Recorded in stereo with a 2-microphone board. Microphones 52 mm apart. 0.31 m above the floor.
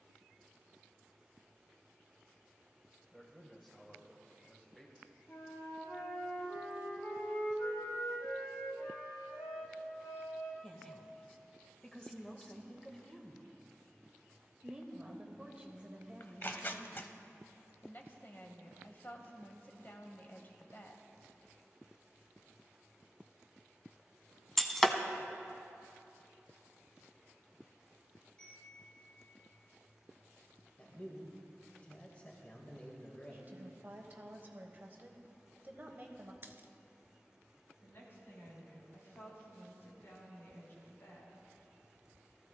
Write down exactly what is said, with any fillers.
Their goodness, however, was great. Yes, always. Because he knows something of him. Meanwhile, the fortunes in the family were changing. The next thing I knew, I saw someone sit down on the edge of the bed. Tad sat down beneath the bridge, to whom five talents were entrusted, did not make them up. The next thing I knew, I saw someone sit down on the edge of the bed.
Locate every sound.
3.1 s a man speaking: 5° left (ahead or behind), 1.1 m
5.3 s a flute: 65° left (ahead or behind), 3 m
10.6 s a woman speaking: 15° left (ahead or behind), 1.1 m
14.6 s a woman speaking: 20° right (ahead or behind), 1.3 m
16.2 s tearing paper: 45° left (ahead or behind), 0.6 m
17.8 s a woman speaking: 40° left (ahead or behind), 1.2 m
24.6 s breaking glass: 5° left (ahead or behind), 0.7 m
28.4 s a chime: 20° left (ahead or behind), 4.5 m
30.8 s a man speaking: 30° left (ahead or behind), 1.2 m
33.3 s a woman speaking: 40° right (ahead or behind), 1.3 m
36.4 s a dropped coin: 40° right (ahead or behind), 0.6 m
37.8 s a woman speaking: 50° left (ahead or behind), 5 m